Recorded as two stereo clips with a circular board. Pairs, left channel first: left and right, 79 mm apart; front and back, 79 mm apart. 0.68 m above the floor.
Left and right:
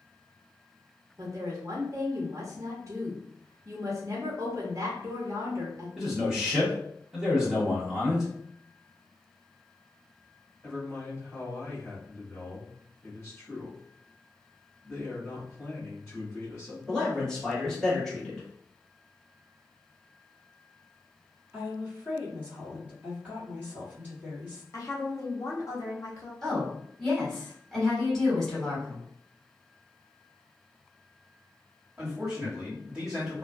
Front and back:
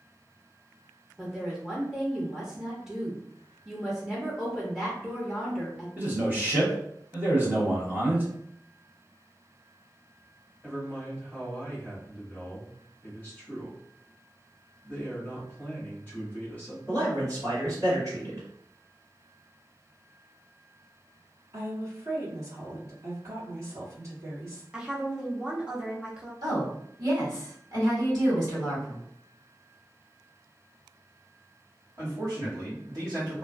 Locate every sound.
1.2 s a woman speaking: 95° right, 0.6 m
6.0 s a man speaking: 165° right, 1.0 m
10.6 s a man speaking: 55° left, 1.2 m
16.9 s a man speaking: 170° left, 1.6 m
21.5 s a woman speaking: 155° right, 1.6 m
24.7 s a woman speaking: 105° left, 0.7 m
26.4 s a woman speaking: straight behind, 1.6 m
32.0 s a man speaking: 170° right, 1.6 m